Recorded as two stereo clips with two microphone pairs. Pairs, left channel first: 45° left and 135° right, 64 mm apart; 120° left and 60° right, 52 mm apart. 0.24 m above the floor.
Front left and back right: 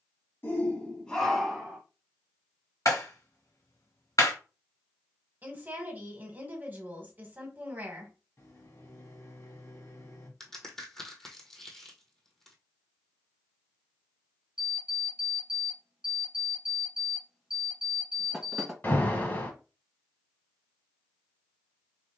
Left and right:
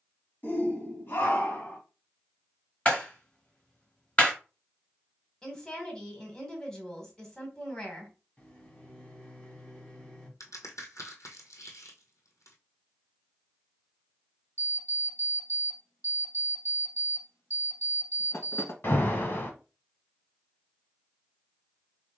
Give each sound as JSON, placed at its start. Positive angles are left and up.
{"t": 0.4, "sound": "a shout", "azimuth_deg": 85, "distance_m": 1.6}
{"t": 2.9, "sound": "a clap", "azimuth_deg": 55, "distance_m": 2.0}
{"t": 5.4, "sound": "a woman speaking", "azimuth_deg": -175, "distance_m": 1.5}
{"t": 8.4, "sound": "a microwave", "azimuth_deg": 60, "distance_m": 1.3}
{"t": 10.4, "sound": "a crack", "azimuth_deg": 125, "distance_m": 1.3}
{"t": 14.6, "sound": "an alarm clock", "azimuth_deg": 140, "distance_m": 1.0}
{"t": 18.8, "sound": "an alarm", "azimuth_deg": 90, "distance_m": 1.1}